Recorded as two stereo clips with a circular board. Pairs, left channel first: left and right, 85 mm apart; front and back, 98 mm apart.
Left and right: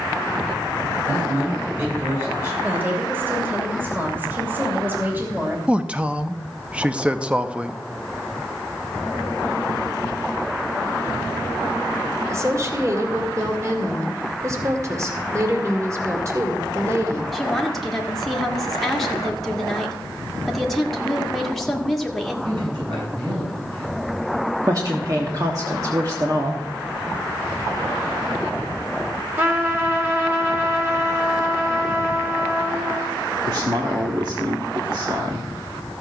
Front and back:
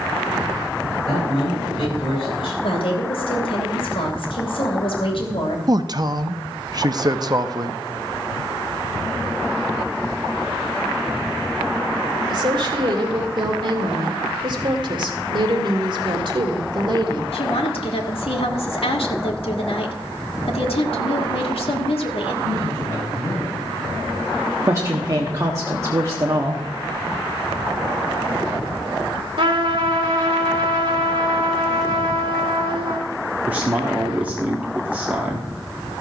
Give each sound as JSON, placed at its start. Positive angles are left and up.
{"t": 0.9, "sound": "a man speaking", "azimuth_deg": -35, "distance_m": 8.5}
{"t": 2.6, "sound": "a woman speaking", "azimuth_deg": -25, "distance_m": 2.5}
{"t": 5.7, "sound": "a man speaking", "azimuth_deg": -160, "distance_m": 0.7}
{"t": 12.3, "sound": "a woman speaking", "azimuth_deg": -140, "distance_m": 1.9}
{"t": 17.3, "sound": "a woman speaking", "azimuth_deg": 0, "distance_m": 1.8}
{"t": 22.4, "sound": "a man speaking", "azimuth_deg": -65, "distance_m": 6.5}
{"t": 24.6, "sound": "a woman speaking", "azimuth_deg": -125, "distance_m": 1.2}
{"t": 29.4, "sound": "a trumpet", "azimuth_deg": -155, "distance_m": 2.0}
{"t": 33.5, "sound": "a man speaking", "azimuth_deg": -110, "distance_m": 1.4}